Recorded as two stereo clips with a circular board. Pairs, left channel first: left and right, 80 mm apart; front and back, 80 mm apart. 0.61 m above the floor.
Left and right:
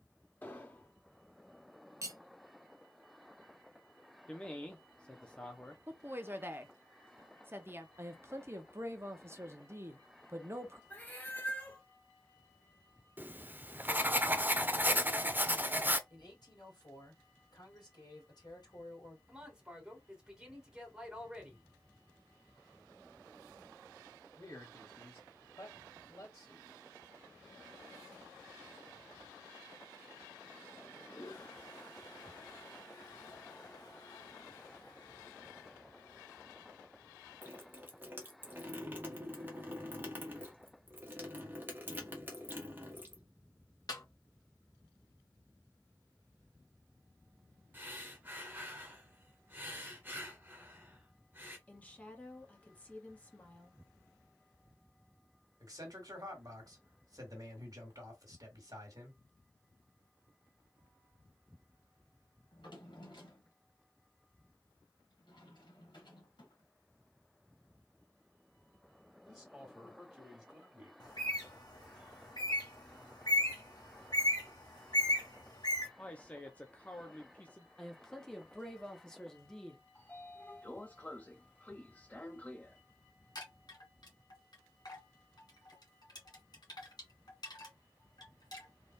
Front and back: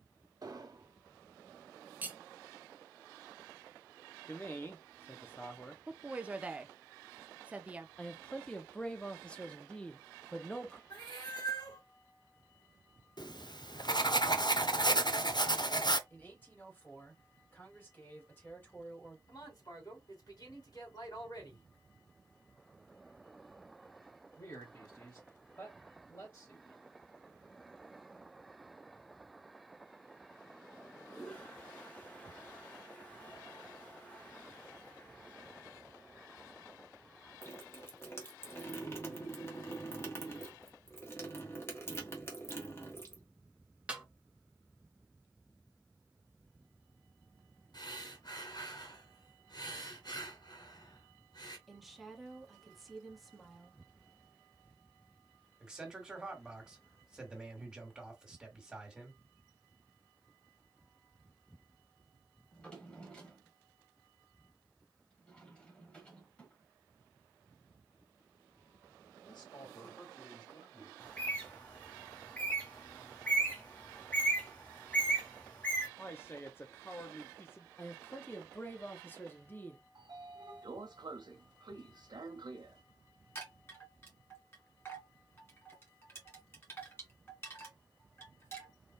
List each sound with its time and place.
0.4 s an explosion: 155° left, 1.0 m
2.0 s cutlery clinking: 120° right, 0.6 m
4.3 s a man speaking: 30° left, 0.7 m
5.9 s a woman speaking: 125° right, 0.6 m
8.0 s a man speaking: 70° right, 0.7 m
10.9 s a cat meowing: 20° left, 1.9 m
13.2 s writing: 25° right, 0.5 m
16.1 s a man speaking: 60° left, 2 m
19.3 s a man speaking: 10° right, 3 m
24.4 s a man speaking: 55° left, 2 m
30.8 s a toilet flushing: 70° left, 1.6 m
37.4 s dripping: 40° right, 1.4 m
43.9 s a snare drum: 110° left, 1.3 m
47.7 s breathing: 25° right, 1.6 m
51.7 s a woman speaking: 95° left, 1.2 m
55.6 s a man speaking: 105° right, 1.7 m
62.5 s a drawer: 75° left, 2 m
69.2 s a man speaking: 10° right, 2.5 m
71.0 s a bird: 70° left, 1.8 m
76.0 s a woman speaking: 30° left, 0.6 m
77.8 s a man speaking: 15° left, 0.9 m
80.0 s a sliding door: 160° left, 0.8 m
83.3 s a chime: 60° left, 2 m